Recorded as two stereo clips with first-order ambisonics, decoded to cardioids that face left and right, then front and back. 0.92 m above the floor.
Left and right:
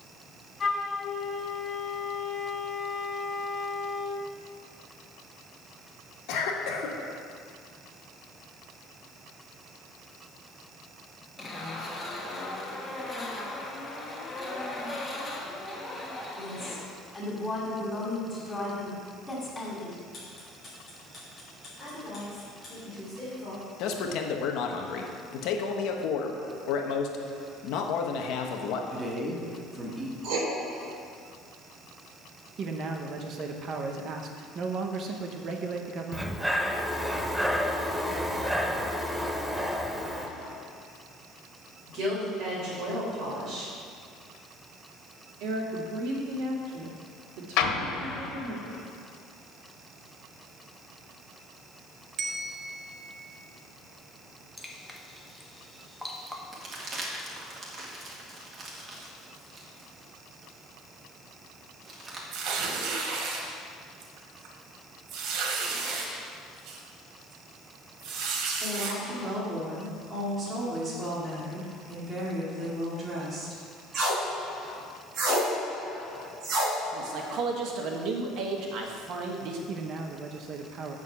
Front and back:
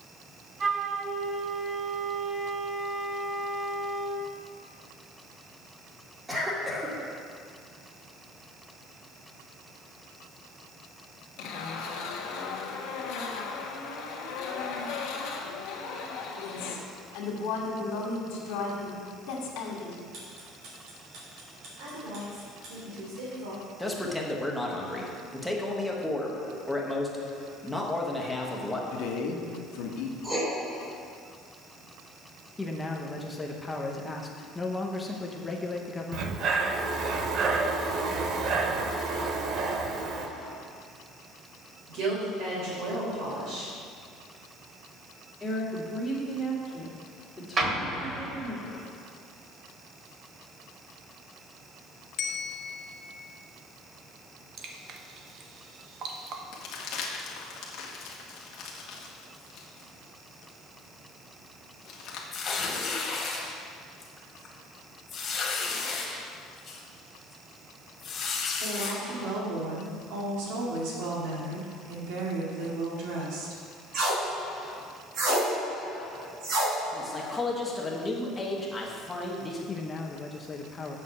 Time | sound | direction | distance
0.6 | a flute | 140° left | 0.9 m
6.3 | a cough | 100° left | 1.9 m
11.4 | a zipper | 10° left | 1.6 m
16.4 | a woman speaking | 10° left | 2.5 m
20.1 | ticking | 160° left | 3.5 m
21.8 | a woman speaking | 175° left | 3 m
23.8 | a man speaking | 90° left | 1.1 m
28.9 | a man speaking | 15° right | 1.5 m
30.2 | writing | 105° right | 4 m
32.6 | a man speaking | 75° right | 0.9 m
36.1 | breathing | 170° right | 0.7 m
41.9 | a woman speaking | 140° right | 4 m
45.4 | a woman speaking | 85° right | 2.5 m
47.6 | an explosion | 115° left | 1.8 m
52.2 | a bell | 45° right | 0.8 m
54.6 | dripping | straight behind | 0.9 m
56.5 | crumpling | 30° right | 1.4 m
62.3 | tearing paper | 65° right | 1.4 m
68.6 | a woman speaking | 160° right | 2 m
73.9 | tape being pulled | 140° right | 3 m
76.9 | a man speaking | 75° right | 1.3 m
79.7 | a man speaking | 65° right | 0.6 m